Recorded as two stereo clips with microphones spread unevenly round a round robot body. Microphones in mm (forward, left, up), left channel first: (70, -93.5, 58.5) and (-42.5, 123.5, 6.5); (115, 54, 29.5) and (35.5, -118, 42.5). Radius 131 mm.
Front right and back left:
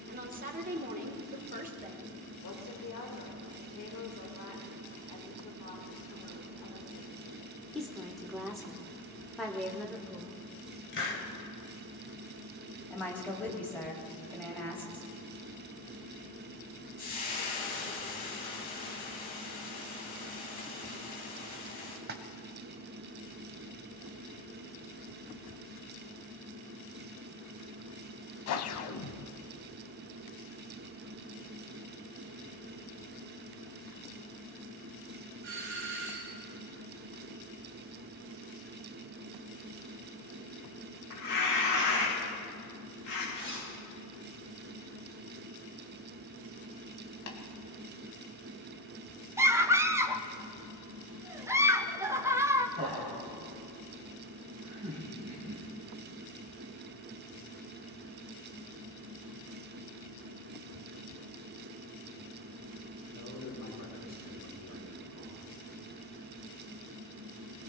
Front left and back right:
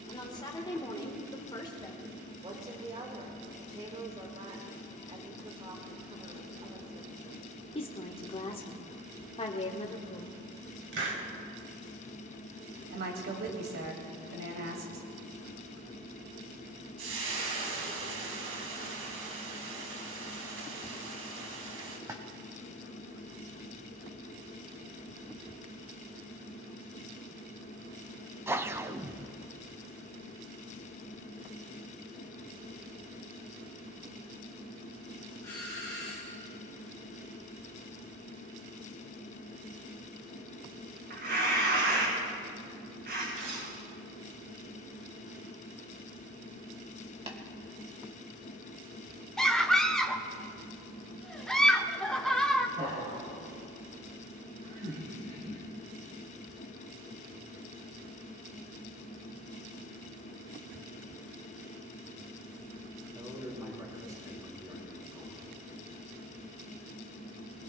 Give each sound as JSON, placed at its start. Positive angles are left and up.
{"t": 0.1, "sound": "a woman speaking", "azimuth_deg": 125, "distance_m": 1.7}
{"t": 2.4, "sound": "a woman speaking", "azimuth_deg": -60, "distance_m": 2.0}
{"t": 7.8, "sound": "a woman speaking", "azimuth_deg": 45, "distance_m": 1.0}
{"t": 10.9, "sound": "a hiss", "azimuth_deg": -110, "distance_m": 2.5}
{"t": 12.9, "sound": "a woman speaking", "azimuth_deg": -150, "distance_m": 2.5}
{"t": 17.0, "sound": "frying", "azimuth_deg": -120, "distance_m": 2.5}
{"t": 22.1, "sound": "a splash", "azimuth_deg": 170, "distance_m": 1.0}
{"t": 28.5, "sound": "a whoosh", "azimuth_deg": -35, "distance_m": 0.8}
{"t": 35.4, "sound": "a doorbell", "azimuth_deg": 140, "distance_m": 3.5}
{"t": 41.1, "sound": "tearing paper", "azimuth_deg": -85, "distance_m": 7.5}
{"t": 43.3, "sound": "a zipper", "azimuth_deg": -135, "distance_m": 6.5}
{"t": 47.3, "sound": "tapping", "azimuth_deg": -55, "distance_m": 2.5}
{"t": 49.4, "sound": "a scream", "azimuth_deg": 140, "distance_m": 0.9}
{"t": 52.8, "sound": "laughter", "azimuth_deg": -175, "distance_m": 2.5}
{"t": 63.1, "sound": "a man speaking", "azimuth_deg": -45, "distance_m": 5.0}